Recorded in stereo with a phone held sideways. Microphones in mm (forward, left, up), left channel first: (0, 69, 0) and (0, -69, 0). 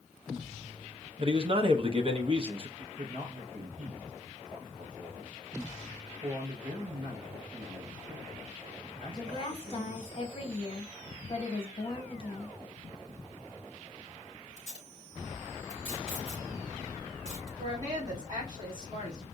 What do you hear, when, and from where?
1.2 s a man speaking: 40° right (ahead or behind), 0.8 m
2.8 s a man speaking: 70° right (ahead or behind), 3 m
9.1 s a woman speaking: 40° left (ahead or behind), 1.4 m
14.6 s tape being pulled: 45° right (ahead or behind), 3 m
17.6 s a woman speaking: 30° right (ahead or behind), 2.5 m